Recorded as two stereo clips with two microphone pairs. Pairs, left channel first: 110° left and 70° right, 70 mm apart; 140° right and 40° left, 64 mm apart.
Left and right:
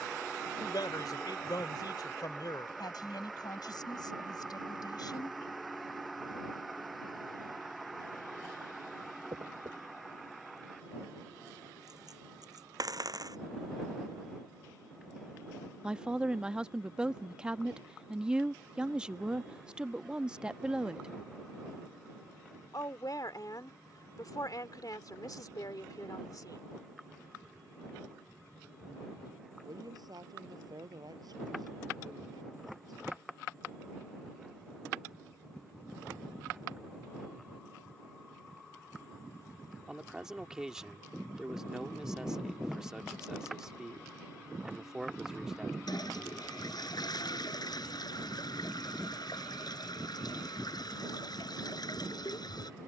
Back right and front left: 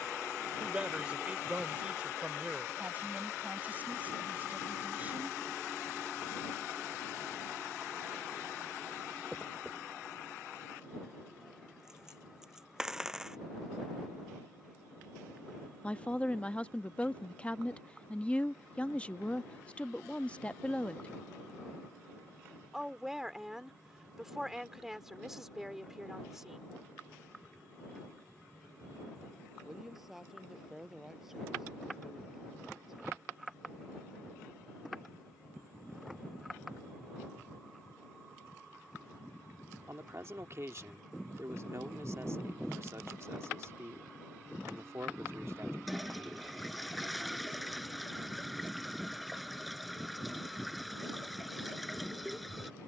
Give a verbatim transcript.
Too bad there's a darn feature come here. Having any consciousness of its degradation? My father and my husband were both in the cabinet, and you, young as you were, stood but one step below it. Oh, where, Anne? Before Anne could answer, Missus Barry appeared on the scene. William Saffron will spare the right street. On the present occasion, there was no necessity for such excessive speed, and the fort was reached after five p m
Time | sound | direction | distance
0.6 | a man speaking | 110° left | ?
2.8 | a woman speaking | 105° left | ?
9.3 | a dropped coin | 40° right | ?
15.8 | a woman speaking | 125° right | ?
22.7 | a woman speaking | 125° left | ?
29.6 | a woman speaking | 45° right | ?
33.1 | a thud | 5° right | ?
39.9 | a man speaking | 15° left | ?
45.9 | a toilet flushing | 130° left | ?